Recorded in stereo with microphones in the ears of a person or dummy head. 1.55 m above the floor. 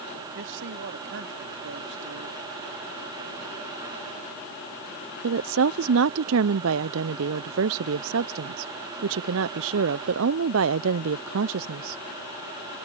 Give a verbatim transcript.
Let's see what a perfect is. For that self is not determined by identity or diversity of substance, which it cannot be sure of, but only by identity of consciousness.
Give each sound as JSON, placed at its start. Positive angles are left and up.
{"t": 0.3, "sound": "a man speaking", "side_deg": -70}
{"t": 5.2, "sound": "a woman speaking", "side_deg": -65}